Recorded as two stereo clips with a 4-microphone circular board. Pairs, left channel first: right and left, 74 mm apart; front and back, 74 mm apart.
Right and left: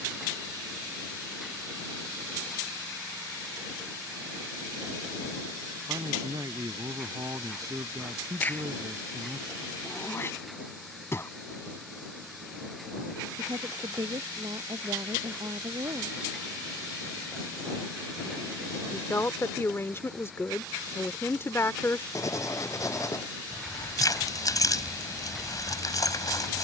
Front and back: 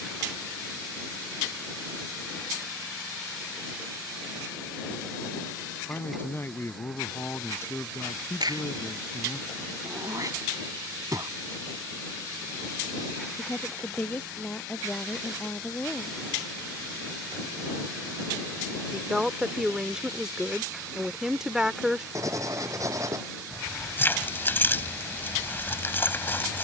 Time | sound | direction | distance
5.9 | a man speaking | 55° left | ?
8.4 | a crack | 155° right | ?
9.8 | throat clearing | 145° right | ?
13.4 | a woman speaking | 70° left | ?
18.9 | a woman speaking | 105° right | ?
22.1 | writing | 135° right | ?
23.5 | keys jangling | 60° right | ?